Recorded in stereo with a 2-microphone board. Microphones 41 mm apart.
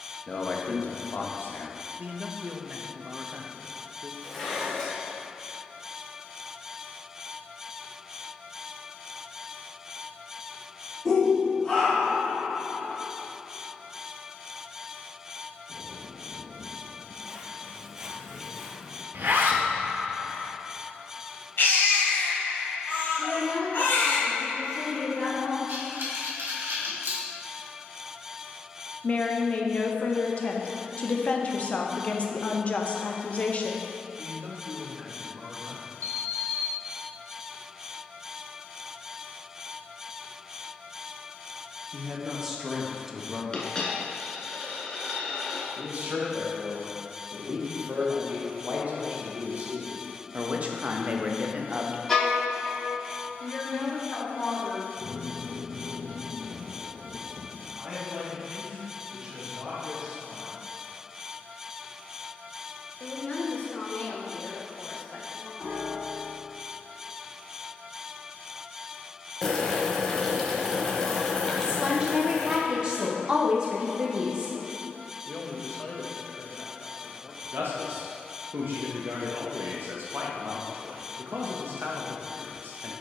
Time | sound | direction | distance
0.3 | a man speaking | 20° left (ahead or behind) | 0.8 m
2.0 | a man speaking | 30° right (ahead or behind) | 0.6 m
4.2 | dishes clattering | 5° left (ahead or behind) | 1.4 m
11.1 | a shout | 5° left (ahead or behind) | 2.0 m
15.7 | footsteps | 25° right (ahead or behind) | 1.6 m
19.1 | a zipper | 60° right (ahead or behind) | 0.8 m
21.6 | a baby crying | 65° left (ahead or behind) | 1.7 m
23.2 | a woman speaking | 40° left (ahead or behind) | 1.4 m
25.7 | breathing | 70° right (ahead or behind) | 1.4 m
29.0 | a woman speaking | 35° left (ahead or behind) | 0.6 m
34.2 | a man speaking | 45° right (ahead or behind) | 1.5 m
36.0 | an alarm | 60° left (ahead or behind) | 0.9 m
41.9 | a man speaking | 10° right (ahead or behind) | 0.7 m
43.5 | a dropped coin | 20° left (ahead or behind) | 1.3 m
45.8 | a man speaking | 45° right (ahead or behind) | 1.2 m
50.3 | a man speaking | 35° right (ahead or behind) | 0.7 m
52.1 | a violin | 15° left (ahead or behind) | 1.8 m
53.4 | a woman speaking | 60° left (ahead or behind) | 1.4 m
55.0 | a microwave | 45° right (ahead or behind) | 1.7 m
56.4 | footsteps | 20° left (ahead or behind) | 1.3 m
57.8 | a man speaking | 15° right (ahead or behind) | 1.3 m
63.0 | a woman speaking | 40° left (ahead or behind) | 1.0 m
65.6 | a piano | 10° right (ahead or behind) | 1.9 m
69.4 | boiling | 15° left (ahead or behind) | 1.0 m
71.6 | a woman speaking | 25° right (ahead or behind) | 0.6 m
75.2 | a man speaking | 35° left (ahead or behind) | 0.8 m
77.4 | a man speaking | 65° right (ahead or behind) | 0.7 m